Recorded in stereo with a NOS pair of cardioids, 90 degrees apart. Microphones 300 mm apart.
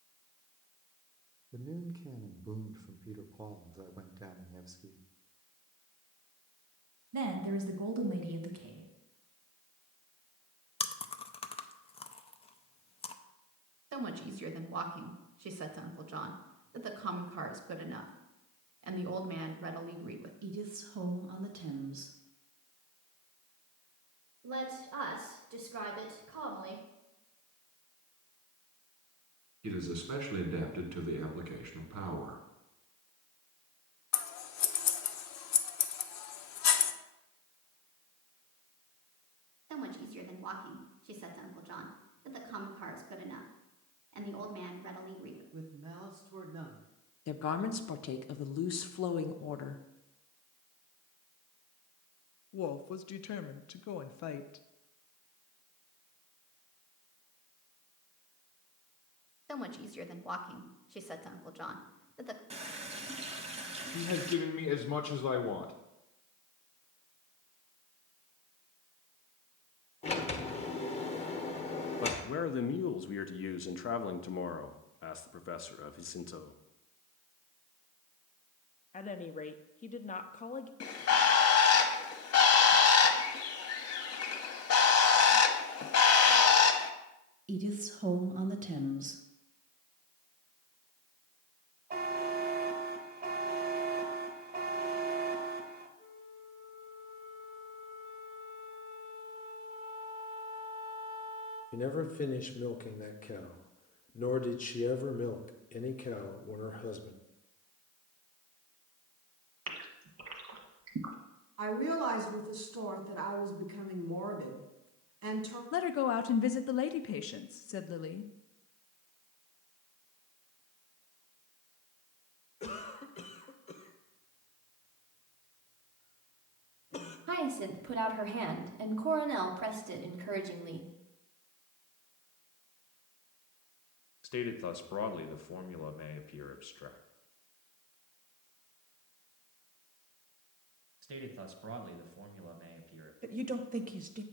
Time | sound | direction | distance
1.5 | a man speaking | 15° right | 0.9 m
7.1 | a woman speaking | 65° right | 1.6 m
10.8 | chewing | 20° left | 0.5 m
13.9 | a woman speaking | 60° right | 1.4 m
20.4 | a woman speaking | 65° right | 1.6 m
24.4 | a woman speaking | 70° right | 1.5 m
29.6 | a man speaking | 70° right | 2.0 m
34.1 | scissors | 65° left | 0.7 m
39.7 | a woman speaking | 70° right | 1.8 m
45.5 | a man speaking | 65° right | 1.2 m
47.3 | a woman speaking | 60° left | 0.7 m
52.5 | a woman speaking | 65° left | 0.6 m
59.5 | a woman speaking | straight ahead | 1.0 m
62.5 | a running tap | 20° right | 1.1 m
63.9 | a man speaking | 65° left | 0.8 m
70.0 | a sliding door | 20° left | 1.0 m
72.0 | a man speaking | 45° left | 0.7 m
78.9 | a woman speaking | 25° left | 0.7 m
80.8 | a bird | 55° left | 1.0 m
87.5 | a woman speaking | 25° right | 1.1 m
91.9 | a buzzer | 35° right | 1.1 m
96.0 | a flute | 30° left | 1.4 m
101.7 | a man speaking | 25° left | 1.0 m
109.7 | a gasp | 60° right | 1.5 m
111.6 | a woman speaking | 70° right | 1.8 m
115.7 | a woman speaking | 45° left | 0.5 m
122.6 | a cough | 20° left | 1.1 m
127.3 | a woman speaking | 65° right | 1.1 m
134.2 | a man speaking | 60° left | 0.9 m
141.0 | a man speaking | 45° right | 1.2 m
143.2 | a woman speaking | 30° right | 1.0 m